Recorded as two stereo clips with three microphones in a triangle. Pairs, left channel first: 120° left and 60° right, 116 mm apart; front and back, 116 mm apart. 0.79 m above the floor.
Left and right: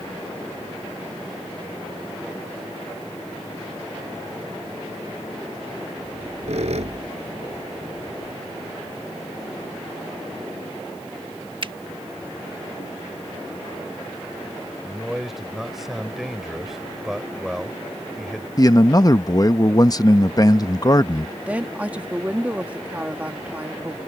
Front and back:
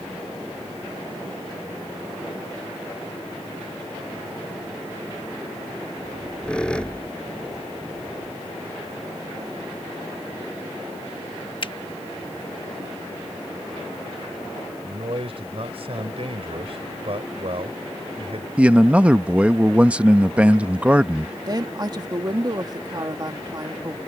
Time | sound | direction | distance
6.0 | a squeak | 80° right | ?
11.6 | a finger snap | 30° right | ?
14.8 | a man speaking | 145° right | ?
18.6 | a man speaking | 110° left | ?
21.5 | a woman speaking | 135° right | ?